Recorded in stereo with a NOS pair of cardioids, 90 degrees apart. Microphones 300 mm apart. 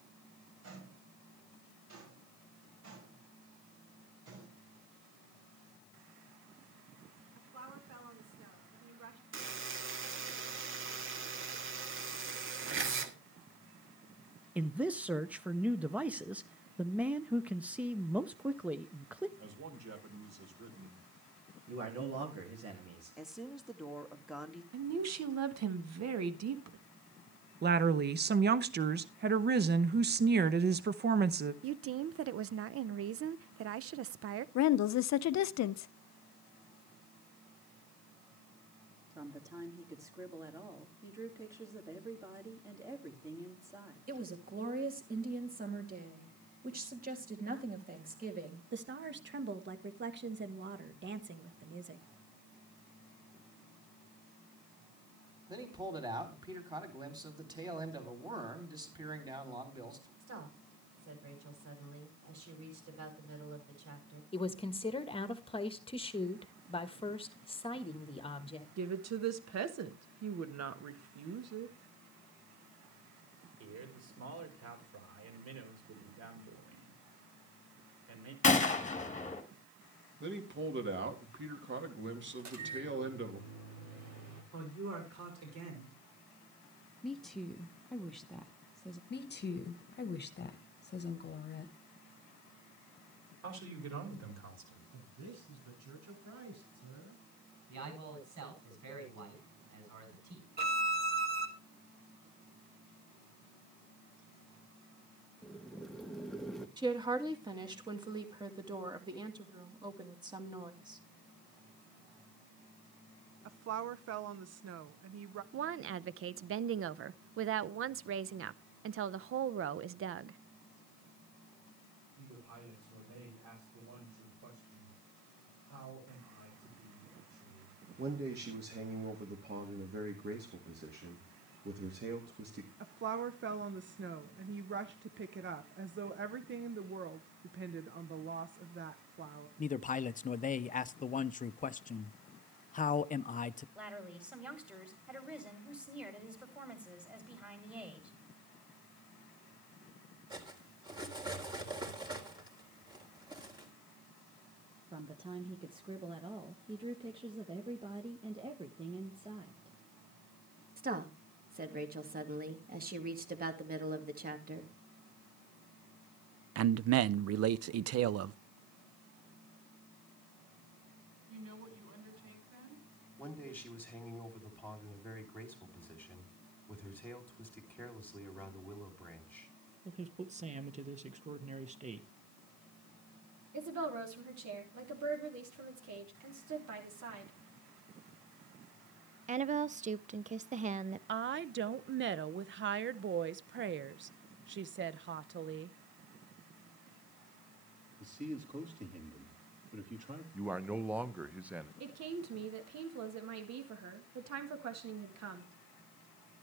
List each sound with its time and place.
0.6 s footsteps: 55° right, 6 m; by 4.6 s 80° right, 6.5 m
7.3 s a woman speaking: 65° right, 5.5 m
9.3 s a buzzer: 45° right, 1.7 m
14.6 s a man speaking: 5° right, 0.6 m
19.4 s a man speaking: 60° right, 4 m
21.7 s a man speaking: 55° right, 2.5 m
23.2 s a woman speaking: straight ahead, 1.6 m
24.7 s a woman speaking: 60° right, 1.6 m
27.6 s a woman speaking: 35° right, 0.9 m
31.6 s a woman speaking: 50° right, 0.6 m
34.5 s a woman speaking: 65° left, 0.6 m
39.1 s a woman speaking: 10° right, 2.5 m
44.1 s a woman speaking: 30° right, 3 m
48.7 s a woman speaking: 35° right, 1.6 m
55.5 s a man speaking: 15° right, 3.5 m
60.2 s a woman speaking: 65° right, 6.5 m
64.3 s a woman speaking: 20° left, 1.5 m
68.8 s a woman speaking: 60° right, 1.5 m
73.6 s a man speaking: 55° right, 5 m
78.4 s a gunshot: 25° left, 1.9 m
80.2 s a man speaking: 40° right, 2.5 m
82.4 s a microwave: 65° right, 3.5 m
84.5 s a man speaking: 60° right, 6 m
87.0 s a woman speaking: straight ahead, 1.1 m
89.1 s a woman speaking: 35° left, 1.3 m
93.4 s a man speaking: 60° right, 5.5 m
94.9 s a man speaking: 65° right, 7.5 m
97.7 s a man speaking: 70° right, 8.5 m
100.6 s a violin: 30° right, 3 m
105.4 s boiling: straight ahead, 1.1 m
106.8 s a woman speaking: 15° right, 2.5 m
113.5 s a woman speaking: 60° right, 0.9 m
115.5 s a woman speaking: 45° right, 0.6 m
122.2 s a man speaking: 70° right, 6.5 m
128.0 s a man speaking: 35° right, 2 m
132.8 s a woman speaking: 40° right, 0.9 m
139.6 s a man speaking: 25° left, 0.5 m
143.8 s a woman speaking: 5° right, 3.5 m
150.3 s cutlery clinking: 15° right, 3 m
154.9 s a woman speaking: 15° right, 1.1 m
160.8 s a woman speaking: 30° right, 2 m
166.6 s a man speaking: 55° right, 0.5 m
171.3 s a woman speaking: 60° right, 6 m
173.2 s a man speaking: 5° left, 3 m
179.8 s a man speaking: 25° right, 1.1 m
183.5 s a woman speaking: 65° right, 3.5 m
189.3 s a woman speaking: 25° right, 0.5 m
191.1 s a woman speaking: 40° right, 0.6 m
198.0 s a man speaking: 25° right, 3 m
200.3 s a man speaking: 5° right, 0.9 m
201.8 s a woman speaking: 60° right, 1.6 m